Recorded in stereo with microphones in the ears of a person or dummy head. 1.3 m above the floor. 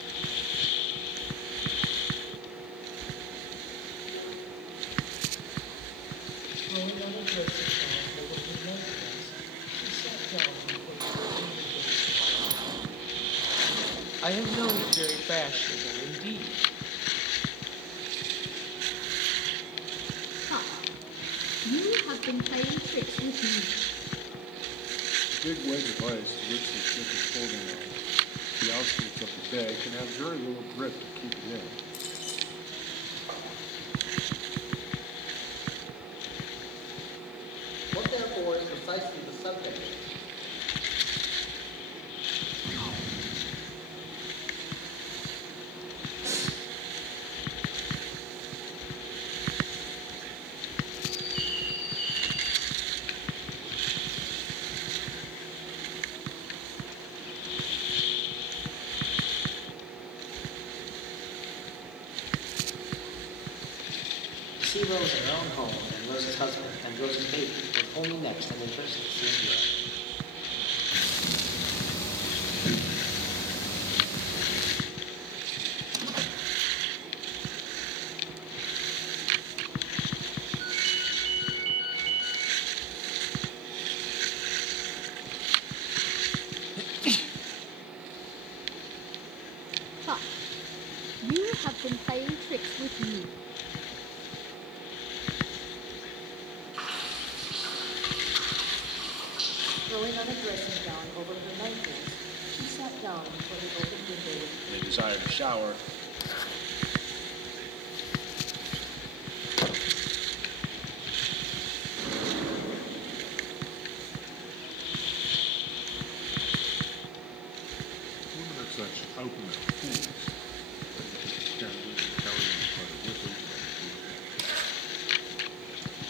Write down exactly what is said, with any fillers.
I have known it very fashionable indeed. Huh. You have been playing tricks with me. The big wedge of ice to which the ship is holding on the outskirts of the bay can have very little grip to keep it in. What therefore is precisely the subject? She Rose in her own home, and Rose's husband, and Rose's baby was only next in interest to see Europe. But you have been playing tricks with me. Throwing on a dressing gown over her nightdress, she sat down before the open window. They desired a shower. Women are such outland fools that you can't really carry them by the whip.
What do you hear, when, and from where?
4.1 s a piano: 55° left (ahead or behind), 8 m
6.7 s a woman speaking: 40° left (ahead or behind), 5.5 m
11.0 s a sliding door: 20° right (ahead or behind), 0.6 m
14.2 s a woman speaking: 5° left (ahead or behind), 1.4 m
20.5 s a woman speaking: 70° left (ahead or behind), 2 m
25.3 s a man speaking: 10° left (ahead or behind), 1.7 m
31.9 s a clink: 80° left, 8.5 m
33.3 s tapping: 35° right (ahead or behind), 6.5 m
37.9 s a man speaking: 30° left (ahead or behind), 4 m
42.6 s an explosion: 5° left (ahead or behind), 3.5 m
46.2 s breathing: 15° right (ahead or behind), 2.5 m
51.1 s a bird: 85° left, 5 m
64.6 s a man speaking: 35° left (ahead or behind), 4 m
70.9 s a thud: 15° left (ahead or behind), 9 m
75.9 s a door slam: 20° right (ahead or behind), 2 m
80.6 s a ringtone: 85° right, 7 m
86.8 s a sneeze: 5° left (ahead or behind), 0.8 m
90.1 s a woman speaking: 15° right (ahead or behind), 0.5 m
96.7 s dripping: 5° right (ahead or behind), 6.5 m
99.9 s a woman speaking: 20° right (ahead or behind), 3 m
104.7 s a man speaking: 25° right (ahead or behind), 1.9 m
106.2 s a zipper: 25° left (ahead or behind), 0.6 m
111.9 s an explosion: 10° right (ahead or behind), 9 m
118.3 s a man speaking: 10° left (ahead or behind), 1.7 m
124.4 s a zipper: 40° right (ahead or behind), 3 m